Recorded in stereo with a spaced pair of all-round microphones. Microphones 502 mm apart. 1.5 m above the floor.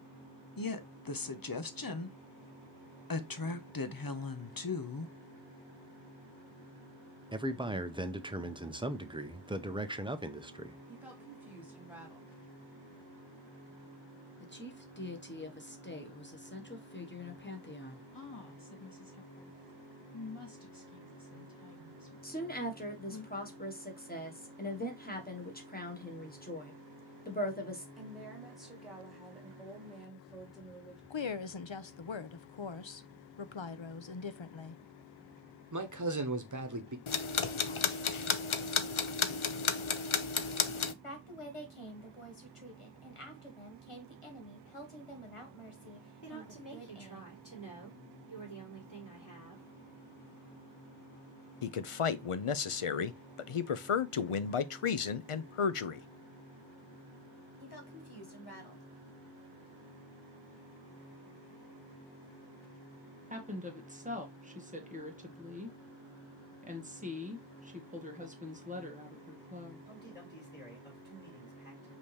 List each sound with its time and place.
0.6 s a woman speaking: 45° left (ahead or behind), 0.6 m
7.3 s a man speaking: 10° right (ahead or behind), 0.5 m
10.9 s a woman speaking: 5° right (ahead or behind), 2 m
14.4 s a woman speaking: 20° left (ahead or behind), 1.1 m
18.1 s a woman speaking: 55° left (ahead or behind), 2.5 m
22.2 s a woman speaking: 20° left (ahead or behind), 1.2 m
28.0 s a woman speaking: centre (ahead or behind), 1.9 m
31.1 s a woman speaking: 65° left (ahead or behind), 0.6 m
35.7 s a man speaking: 35° right (ahead or behind), 0.8 m
37.1 s ticking: 70° left (ahead or behind), 0.6 m
41.0 s a woman speaking: 85° left, 1.5 m
46.2 s a woman speaking: 40° left (ahead or behind), 3 m
51.6 s a man speaking: 80° left, 0.6 m
57.6 s a woman speaking: 50° left (ahead or behind), 1.4 m
63.3 s a woman speaking: 15° right (ahead or behind), 1.2 m
69.8 s a man speaking: 20° left (ahead or behind), 3 m